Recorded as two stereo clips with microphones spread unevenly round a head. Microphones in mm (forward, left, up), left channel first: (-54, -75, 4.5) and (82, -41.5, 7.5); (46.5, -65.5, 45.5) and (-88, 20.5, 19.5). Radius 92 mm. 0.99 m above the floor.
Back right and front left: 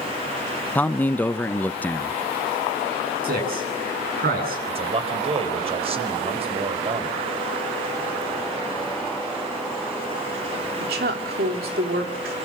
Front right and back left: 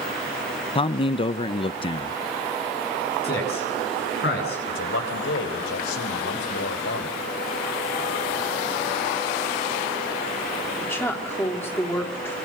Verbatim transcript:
Tom leaned over and looked down. Six. Price. It's a lucky day, which I'll see once more fun. Chuck holds the work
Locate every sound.
0.8 s a man speaking: 90° right, 0.8 m
3.2 s a man speaking: 5° left, 9 m
4.7 s a man speaking: 30° right, 4.5 m
10.8 s a woman speaking: 45° left, 3 m